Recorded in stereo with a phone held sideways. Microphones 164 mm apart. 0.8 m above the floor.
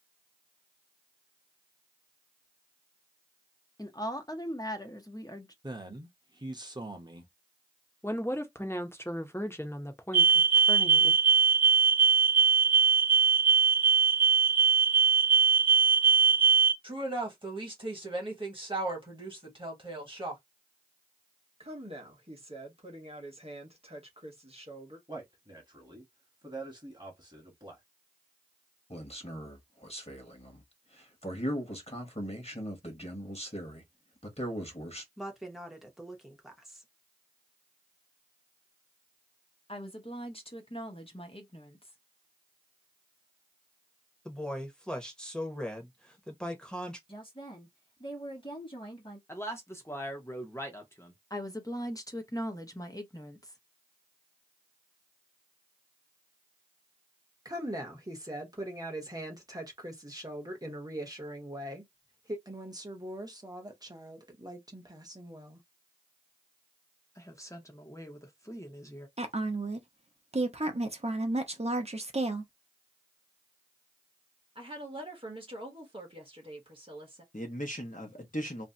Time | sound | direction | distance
3.8 | a woman speaking | 25° left (ahead or behind) | 0.6 m
5.6 | a man speaking | 25° right (ahead or behind) | 0.7 m
8.0 | a woman speaking | 15° left (ahead or behind) | 0.6 m
10.1 | a fire alarm | 30° left (ahead or behind) | 1.6 m
16.8 | a woman speaking | 30° right (ahead or behind) | 1.3 m
21.6 | a woman speaking | 40° right (ahead or behind) | 1.2 m
25.1 | a man speaking | 25° right (ahead or behind) | 1.1 m
28.9 | a man speaking | 40° left (ahead or behind) | 1.1 m
35.2 | a woman speaking | centre (ahead or behind) | 0.9 m
39.7 | a woman speaking | 35° left (ahead or behind) | 0.9 m
44.2 | a man speaking | 5° left (ahead or behind) | 0.9 m
47.1 | a woman speaking | 30° left (ahead or behind) | 1.2 m
49.3 | a man speaking | 15° left (ahead or behind) | 0.8 m
51.3 | a woman speaking | 20° left (ahead or behind) | 0.8 m
57.5 | a woman speaking | 20° right (ahead or behind) | 1.0 m
62.5 | a woman speaking | 25° right (ahead or behind) | 0.8 m
67.2 | a woman speaking | 20° left (ahead or behind) | 0.8 m
69.2 | a woman speaking | 40° right (ahead or behind) | 0.7 m
74.5 | a woman speaking | 35° right (ahead or behind) | 1.1 m
77.3 | a man speaking | 50° left (ahead or behind) | 0.7 m